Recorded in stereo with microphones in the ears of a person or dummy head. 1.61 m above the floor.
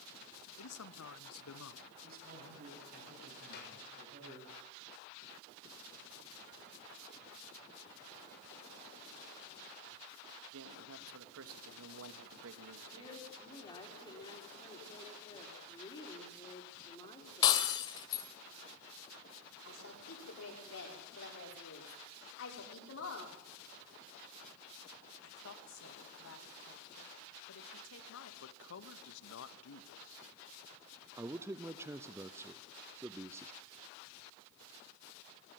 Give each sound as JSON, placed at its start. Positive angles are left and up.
{"t": 0.6, "sound": "a man speaking", "side_deg": 85, "distance_m": 1.2}
{"t": 2.0, "sound": "a man speaking", "side_deg": -45, "distance_m": 10.0}
{"t": 3.5, "sound": "a clap", "side_deg": 55, "distance_m": 6.5}
{"t": 10.5, "sound": "a man speaking", "side_deg": -85, "distance_m": 2.0}
{"t": 12.9, "sound": "a woman speaking", "side_deg": 20, "distance_m": 4.5}
{"t": 17.4, "sound": "breaking glass", "side_deg": 25, "distance_m": 1.9}
{"t": 19.6, "sound": "a woman speaking", "side_deg": 70, "distance_m": 5.5}
{"t": 25.2, "sound": "a woman speaking", "side_deg": 70, "distance_m": 2.5}
{"t": 28.4, "sound": "a man speaking", "side_deg": 70, "distance_m": 1.4}
{"t": 31.2, "sound": "a man speaking", "side_deg": -10, "distance_m": 0.7}